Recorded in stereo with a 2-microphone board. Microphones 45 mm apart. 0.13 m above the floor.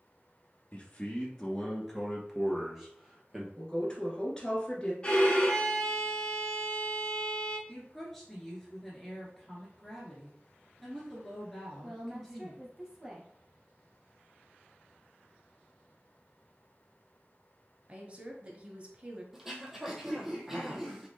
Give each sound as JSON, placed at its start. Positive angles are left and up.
{"t": 0.7, "sound": "a man speaking", "side_deg": 25, "distance_m": 1.4}
{"t": 3.6, "sound": "a woman speaking", "side_deg": 20, "distance_m": 2.0}
{"t": 5.0, "sound": "a violin", "side_deg": 25, "distance_m": 1.1}
{"t": 7.7, "sound": "a woman speaking", "side_deg": 5, "distance_m": 2.0}
{"t": 11.8, "sound": "a woman speaking", "side_deg": -10, "distance_m": 2.0}
{"t": 17.9, "sound": "a woman speaking", "side_deg": -30, "distance_m": 1.5}
{"t": 19.3, "sound": "throat clearing", "side_deg": -10, "distance_m": 1.1}